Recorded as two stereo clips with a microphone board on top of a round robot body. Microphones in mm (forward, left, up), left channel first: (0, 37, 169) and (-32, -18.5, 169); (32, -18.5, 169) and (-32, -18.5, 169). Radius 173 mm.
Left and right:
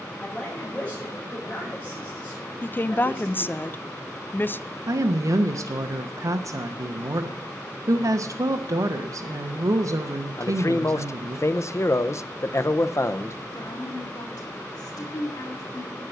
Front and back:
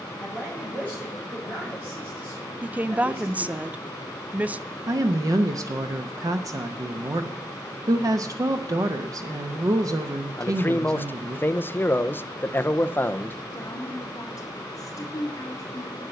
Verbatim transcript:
He came back and said, Miss, I am the youngest daughter of Katsai the Immortal, who has twelve daughters and rules over the the three most famous heroes that ever were found.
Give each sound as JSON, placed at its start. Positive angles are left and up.
{"t": 0.2, "sound": "a woman speaking", "azimuth_deg": 120, "distance_m": 5.0}
{"t": 2.6, "sound": "a woman speaking", "azimuth_deg": 115, "distance_m": 0.6}
{"t": 4.9, "sound": "a woman speaking", "azimuth_deg": -155, "distance_m": 0.9}
{"t": 10.4, "sound": "a man speaking", "azimuth_deg": 45, "distance_m": 0.8}
{"t": 13.5, "sound": "a woman speaking", "azimuth_deg": 40, "distance_m": 2.5}